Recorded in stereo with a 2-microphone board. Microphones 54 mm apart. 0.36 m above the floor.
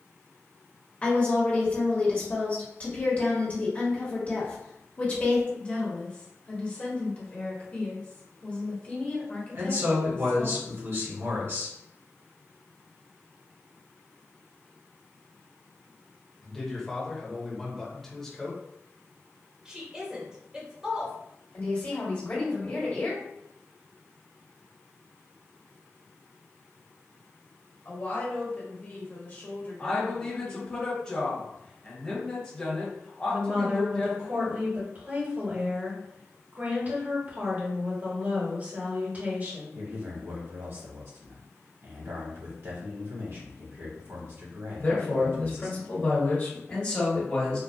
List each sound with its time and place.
1.0 s a woman speaking: 30° left (ahead or behind), 1.2 m
5.6 s a woman speaking: 25° left (ahead or behind), 1.0 m
9.5 s a man speaking: 60° right (ahead or behind), 1.8 m
16.4 s a man speaking: 5° left (ahead or behind), 0.9 m
19.6 s a woman speaking: 15° right (ahead or behind), 1.4 m
21.5 s a woman speaking: 35° left (ahead or behind), 1.7 m
27.9 s a woman speaking: 35° left (ahead or behind), 1.1 m
29.8 s a woman speaking: 20° left (ahead or behind), 1.3 m
33.3 s a woman speaking: 35° right (ahead or behind), 1.4 m
39.8 s a man speaking: 55° right (ahead or behind), 1.8 m
44.8 s a man speaking: 45° left (ahead or behind), 1.3 m
46.7 s a man speaking: 25° left (ahead or behind), 1.6 m